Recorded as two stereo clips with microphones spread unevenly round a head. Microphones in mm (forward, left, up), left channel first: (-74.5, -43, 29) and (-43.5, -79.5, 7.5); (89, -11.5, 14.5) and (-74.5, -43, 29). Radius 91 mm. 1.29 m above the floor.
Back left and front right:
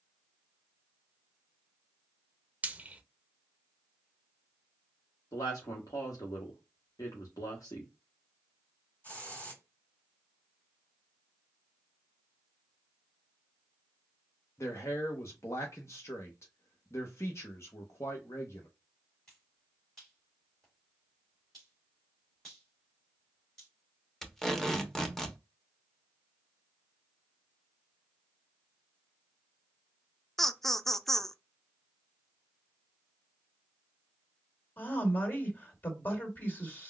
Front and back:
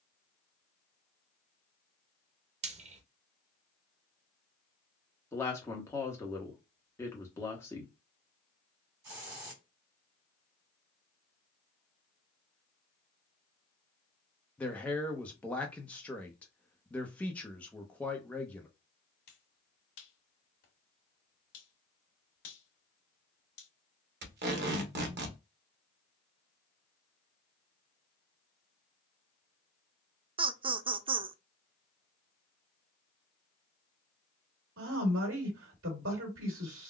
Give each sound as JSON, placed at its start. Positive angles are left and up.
{"t": 2.6, "sound": "frying", "azimuth_deg": -120, "distance_m": 0.6}
{"t": 5.3, "sound": "a woman speaking", "azimuth_deg": 90, "distance_m": 1.0}
{"t": 9.0, "sound": "a hiss", "azimuth_deg": 170, "distance_m": 2.0}
{"t": 14.6, "sound": "a man speaking", "azimuth_deg": 95, "distance_m": 0.6}
{"t": 19.3, "sound": "a finger snap", "azimuth_deg": 45, "distance_m": 1.5}
{"t": 24.2, "sound": "tape being pulled", "azimuth_deg": -145, "distance_m": 1.0}
{"t": 30.4, "sound": "laughter", "azimuth_deg": -115, "distance_m": 0.5}
{"t": 34.8, "sound": "a woman speaking", "azimuth_deg": 175, "distance_m": 1.7}